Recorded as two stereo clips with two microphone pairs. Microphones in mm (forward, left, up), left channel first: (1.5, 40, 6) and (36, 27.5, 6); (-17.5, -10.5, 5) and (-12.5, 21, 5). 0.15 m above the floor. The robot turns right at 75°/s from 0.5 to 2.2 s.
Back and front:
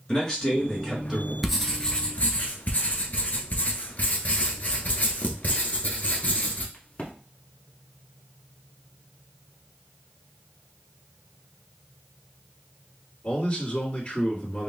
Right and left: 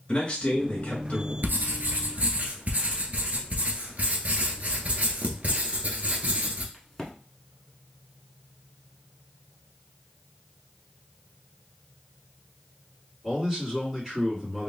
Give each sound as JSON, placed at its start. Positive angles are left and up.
{"t": 0.1, "sound": "a man speaking", "azimuth_deg": -130, "distance_m": 1.9}
{"t": 1.4, "sound": "writing", "azimuth_deg": 65, "distance_m": 1.0}
{"t": 6.7, "sound": "a crack", "azimuth_deg": -175, "distance_m": 1.2}
{"t": 13.2, "sound": "a man speaking", "azimuth_deg": 160, "distance_m": 2.0}